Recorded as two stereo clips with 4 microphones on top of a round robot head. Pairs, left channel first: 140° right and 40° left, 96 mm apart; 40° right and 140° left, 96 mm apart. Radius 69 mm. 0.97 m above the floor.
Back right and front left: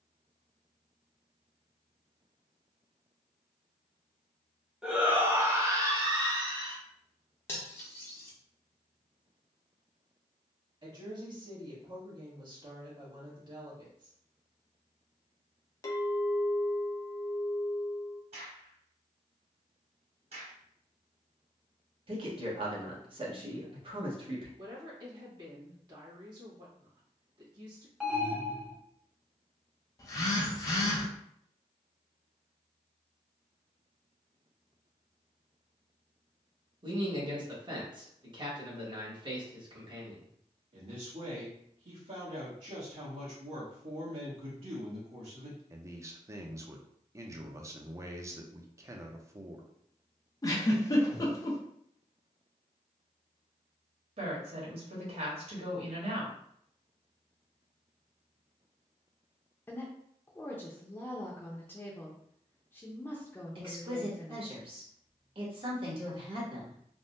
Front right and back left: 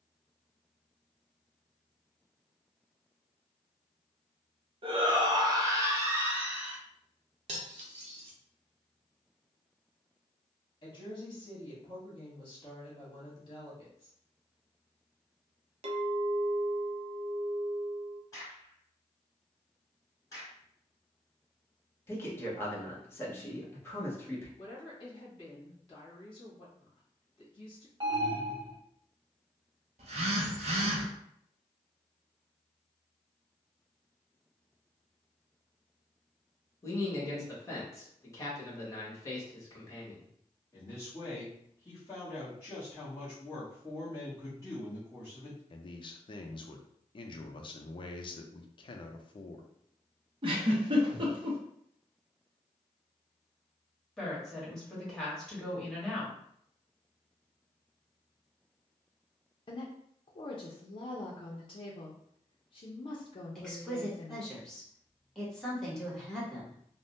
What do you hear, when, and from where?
4.8 s a shout: 120° left, 1.1 m; by 6.8 s 65° left, 1.3 m
7.5 s cutlery clinking: 150° left, 0.9 m
10.8 s a woman speaking: straight ahead, 1.8 m
15.8 s a clink: 165° left, 0.6 m
18.3 s a crack: 20° left, 1.9 m
22.1 s a man speaking: 25° left, 1.3 m
24.6 s a woman speaking: straight ahead, 1.5 m
28.0 s an alarm: 130° left, 1.2 m
30.0 s a phone buzzing: 165° left, 0.6 m
36.8 s a man speaking: 10° left, 1.4 m
40.7 s a man speaking: 30° left, 1.3 m
45.7 s a man speaking: 15° right, 0.6 m
50.4 s a giggle: 170° left, 0.8 m
54.2 s a woman speaking: 45° left, 1.5 m
59.7 s a woman speaking: 70° right, 0.6 m
63.5 s a woman speaking: 45° left, 1.5 m